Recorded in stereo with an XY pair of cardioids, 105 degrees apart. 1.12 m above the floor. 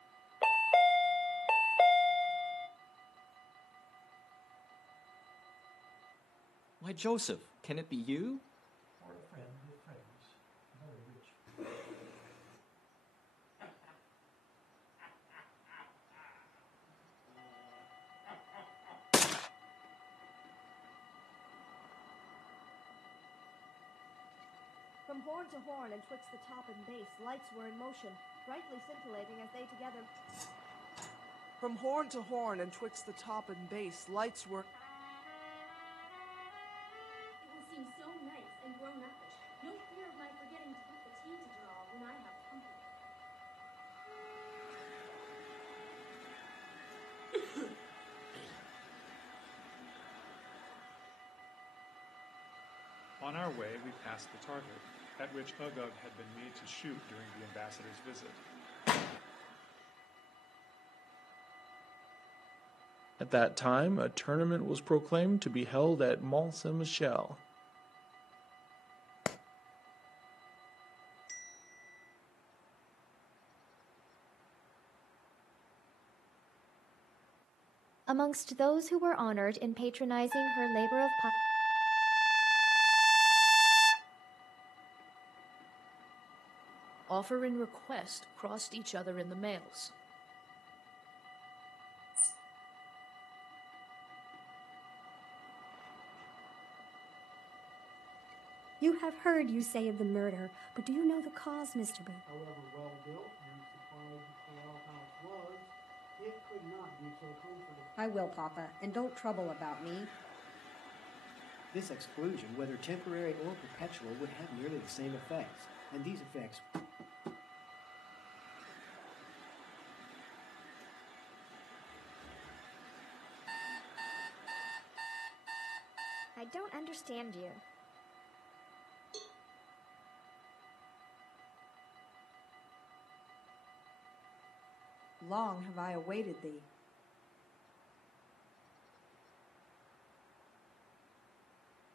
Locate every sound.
0.4 s a chime: 10° left, 1.0 m
6.8 s a man speaking: 10° left, 1.0 m
9.0 s a man speaking: 45° right, 7.5 m
11.5 s a cough: 50° left, 6.5 m
13.6 s laughter: 70° left, 7.5 m
19.1 s a gunshot: 40° left, 0.5 m
25.1 s a woman speaking: 10° left, 0.8 m
30.2 s a cupboard door: straight ahead, 3 m
31.6 s a woman speaking: 25° right, 0.5 m
34.7 s a trumpet: 45° left, 8 m
37.4 s a woman speaking: 40° right, 4 m
44.0 s a flute: 35° left, 6.5 m
47.3 s a cough: 20° right, 3 m
53.2 s a man speaking: 30° left, 1.4 m
58.9 s a gunshot: 65° left, 1.1 m
63.2 s a man speaking: 15° right, 0.6 m
69.3 s a clap: 50° left, 0.5 m
71.3 s a bell: 5° right, 4 m
78.1 s a woman speaking: 45° right, 0.7 m
80.3 s a trumpet: 5° right, 1.0 m
87.1 s a woman speaking: 20° right, 0.8 m
92.2 s a bird: 10° left, 1.2 m
98.8 s a woman speaking: 50° right, 0.7 m
102.3 s a man speaking: 55° right, 3.5 m
108.0 s a woman speaking: 15° left, 1.6 m
111.7 s a man speaking: 60° left, 1.6 m
116.7 s tapping: 40° right, 0.8 m
121.9 s a cupboard door: 45° left, 8 m
123.5 s an alarm clock: 40° right, 1.3 m
126.4 s a woman speaking: 5° left, 0.7 m
129.1 s a cowbell: 40° right, 2.5 m
135.2 s a woman speaking: 20° left, 1.6 m